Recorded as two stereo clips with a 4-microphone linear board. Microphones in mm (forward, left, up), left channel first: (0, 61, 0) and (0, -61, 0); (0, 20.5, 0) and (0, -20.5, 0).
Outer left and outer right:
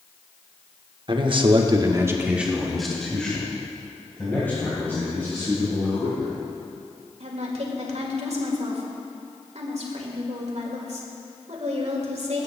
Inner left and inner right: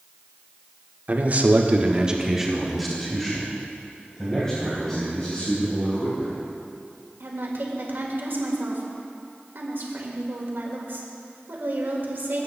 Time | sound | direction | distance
1.1 | a man speaking | 45° right (ahead or behind) | 1.3 m
7.2 | a woman speaking | 65° right (ahead or behind) | 1.9 m